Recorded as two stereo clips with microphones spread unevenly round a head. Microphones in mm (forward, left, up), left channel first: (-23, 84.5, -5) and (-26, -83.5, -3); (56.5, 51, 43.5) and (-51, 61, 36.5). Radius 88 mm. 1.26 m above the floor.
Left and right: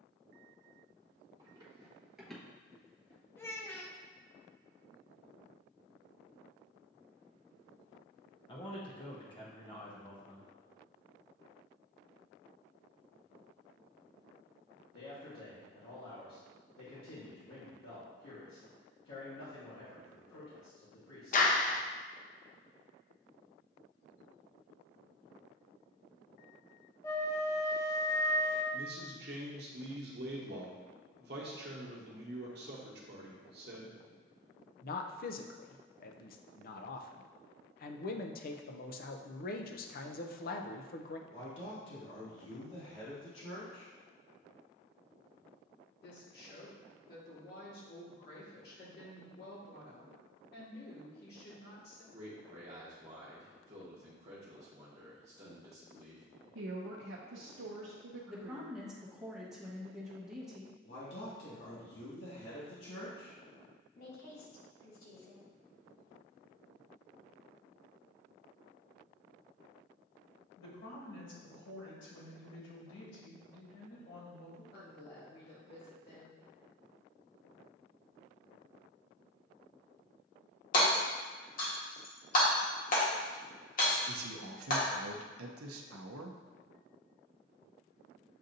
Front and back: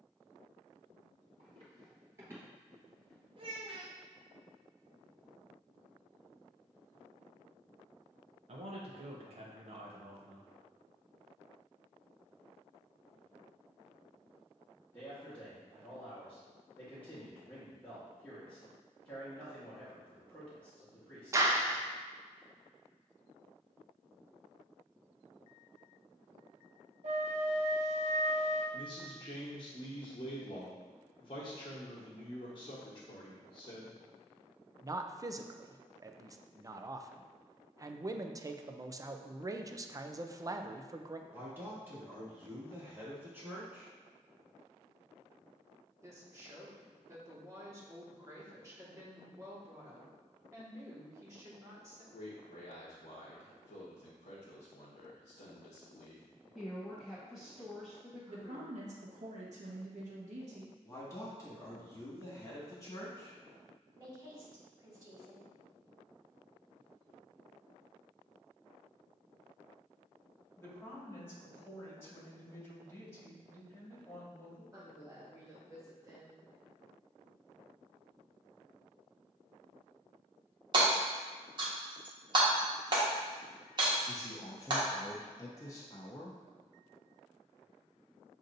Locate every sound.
1.4 s running footsteps: 145° right, 1.7 m; by 3.2 s 65° left, 1.4 m
3.4 s a child speaking: 160° left, 0.6 m
8.5 s a man speaking: 150° left, 0.7 m
14.9 s a man speaking: 70° left, 1.4 m
21.3 s a clap: 115° left, 0.6 m
27.0 s a flute: 160° left, 0.7 m
28.7 s a man speaking: 55° right, 1.0 m
34.8 s a man speaking: 120° left, 0.5 m
41.3 s a man speaking: 105° left, 1.9 m
46.0 s a woman speaking: 115° left, 1.7 m
52.1 s a man speaking: 35° right, 0.8 m
56.5 s a woman speaking: 95° right, 0.6 m
58.3 s a woman speaking: straight behind, 1.3 m
60.9 s a man speaking: 55° left, 1.8 m
64.0 s a woman speaking: 120° left, 1.9 m
70.6 s a woman speaking: 65° left, 1.9 m
74.7 s a woman speaking: 115° left, 1.9 m
80.7 s hammering: 130° left, 1.3 m
84.1 s a man speaking: 75° right, 0.5 m